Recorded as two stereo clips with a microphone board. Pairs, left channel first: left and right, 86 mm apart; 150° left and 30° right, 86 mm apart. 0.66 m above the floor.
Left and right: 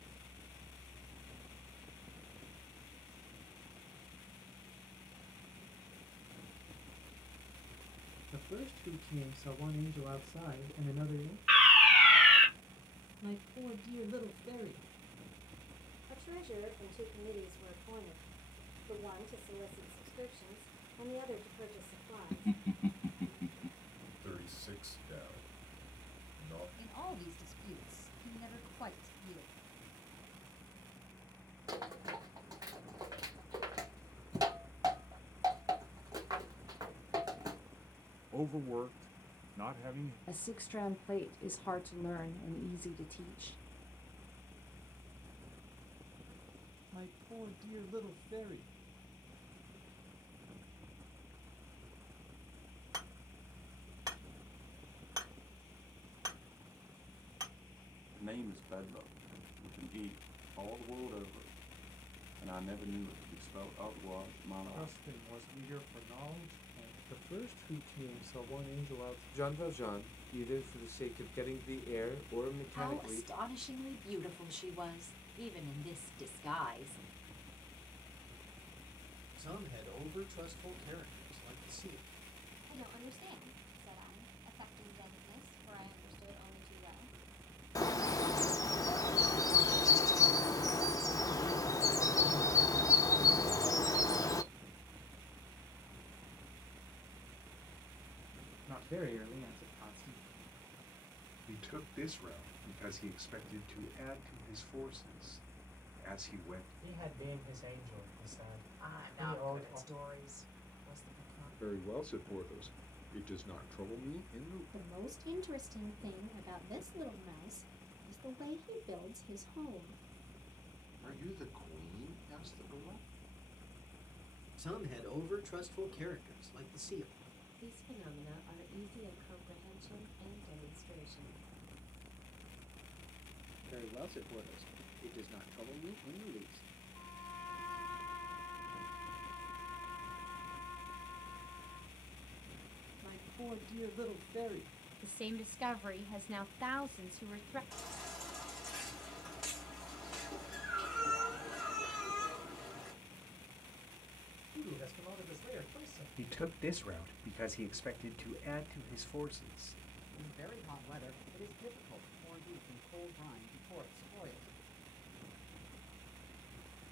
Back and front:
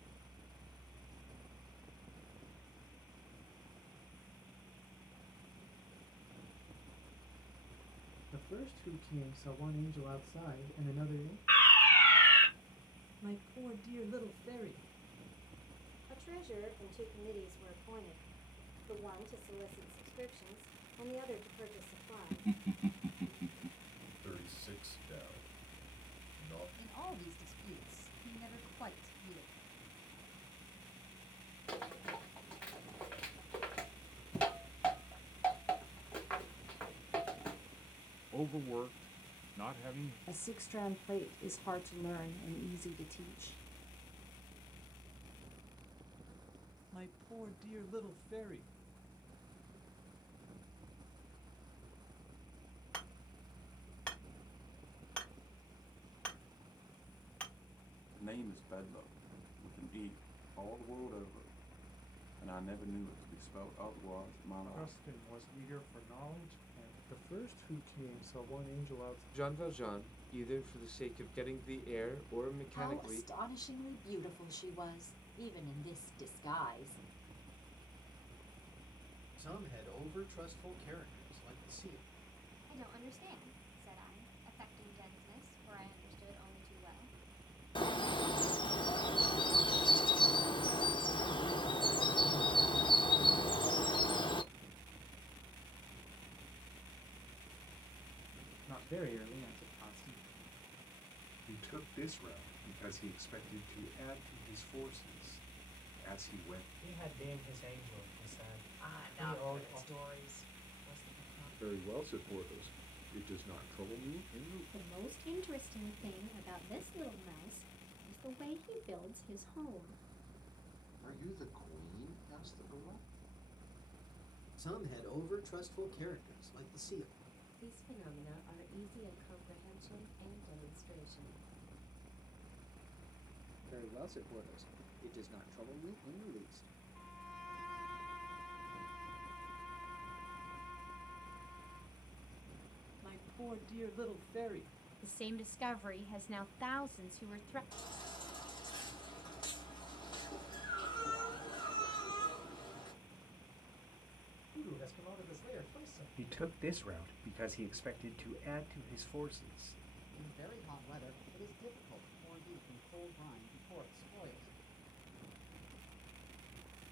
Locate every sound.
8.3 s a man speaking: 150° right, 2 m
11.5 s a fire alarm: straight behind, 1.7 m
13.2 s a man speaking: 80° right, 2.0 m
16.1 s a woman speaking: 115° right, 2.5 m
22.3 s laughter: 30° left, 0.6 m
24.2 s a man speaking: 140° right, 3 m
26.8 s a woman speaking: 115° left, 0.9 m
31.7 s a rattle: 130° right, 1.5 m
38.3 s a man speaking: 95° right, 0.5 m
40.3 s a woman speaking: 135° left, 0.6 m
46.9 s a man speaking: 115° right, 1.0 m
52.9 s hammering: 135° right, 2.5 m
58.2 s a man speaking: 150° right, 1.2 m
64.6 s a man speaking: 140° right, 0.9 m
67.1 s a man speaking: 120° left, 0.7 m
69.3 s a man speaking: 80° left, 0.6 m
72.7 s a woman speaking: 175° right, 1.5 m
79.4 s a man speaking: 100° right, 2.5 m
82.7 s a woman speaking: 80° right, 1.6 m
87.8 s a bird: 135° left, 0.5 m
98.7 s a man speaking: 140° right, 0.9 m
101.5 s a man speaking: 165° right, 1.4 m
106.8 s a man speaking: 130° right, 2.5 m
108.8 s a woman speaking: 135° right, 3 m
111.6 s a man speaking: 25° left, 0.7 m
114.7 s a woman speaking: 95° right, 1.5 m
121.0 s a man speaking: 175° right, 2 m
124.6 s a man speaking: 170° right, 1.5 m
127.6 s a woman speaking: 150° right, 2.5 m
133.7 s a man speaking: 20° right, 0.6 m
136.9 s a violin: 45° left, 0.9 m
143.0 s a man speaking: 100° right, 1.5 m
145.0 s a woman speaking: 150° right, 0.6 m
147.7 s a baby crying: straight behind, 2 m
154.5 s a man speaking: 150° right, 2 m
156.2 s a man speaking: 35° left, 0.7 m
160.2 s a man speaking: 145° left, 1.4 m